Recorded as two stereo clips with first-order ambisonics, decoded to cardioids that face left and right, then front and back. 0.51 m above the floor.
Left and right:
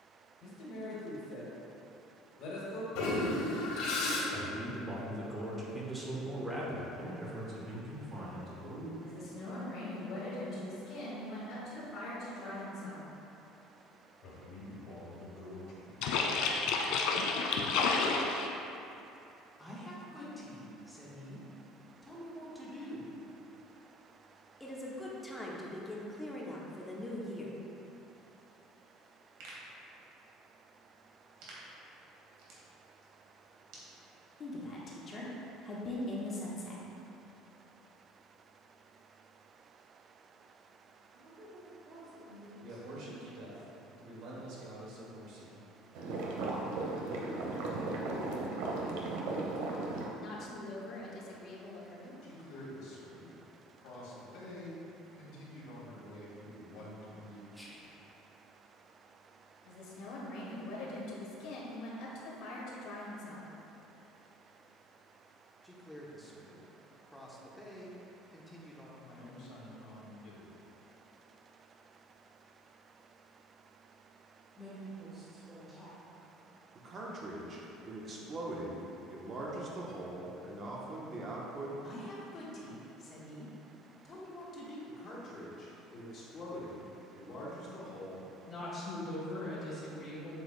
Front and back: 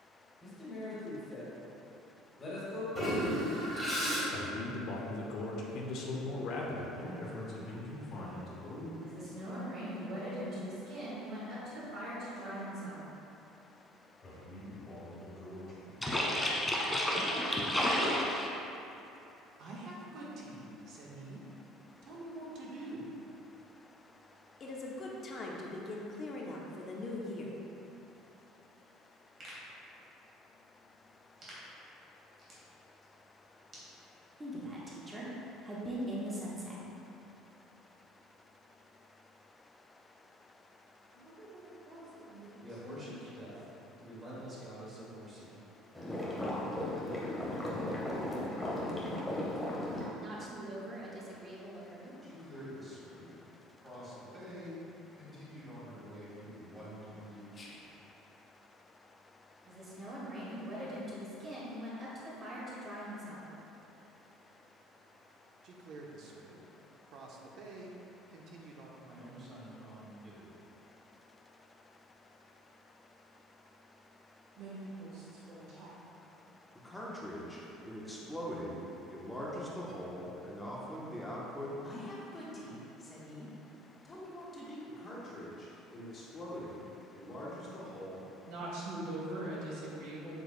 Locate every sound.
0.4 s a man speaking: 65° left, 2.5 m
3.0 s a toilet flushing: 105° left, 1.8 m
4.3 s a man speaking: 15° right, 1.0 m
7.0 s a man speaking: 45° right, 1.6 m
9.0 s a woman speaking: 145° left, 2 m
14.2 s a man speaking: 55° left, 2 m
16.0 s a splash: 85° left, 0.7 m
19.6 s a woman speaking: straight behind, 1.1 m
24.6 s a woman speaking: 10° left, 0.7 m
29.4 s a pop: 115° right, 1.8 m
34.4 s a woman speaking: 115° left, 0.9 m
41.1 s a woman speaking: 135° right, 2 m
42.6 s a man speaking: 110° right, 1.7 m
46.0 s boiling: 85° right, 0.9 m
50.2 s a woman speaking: 120° left, 1.1 m
52.2 s a man speaking: 105° left, 2 m
57.5 s whispering: 5° right, 0.9 m
59.6 s a woman speaking: 115° left, 1.8 m
65.6 s a man speaking: straight behind, 0.8 m
69.0 s a man speaking: 125° left, 2.0 m
74.6 s a woman speaking: 175° left, 1.5 m
76.8 s a man speaking: 85° right, 0.9 m
81.8 s a woman speaking: 60° left, 1.1 m
84.9 s a man speaking: 55° left, 1.6 m
88.5 s a woman speaking: 160° left, 2 m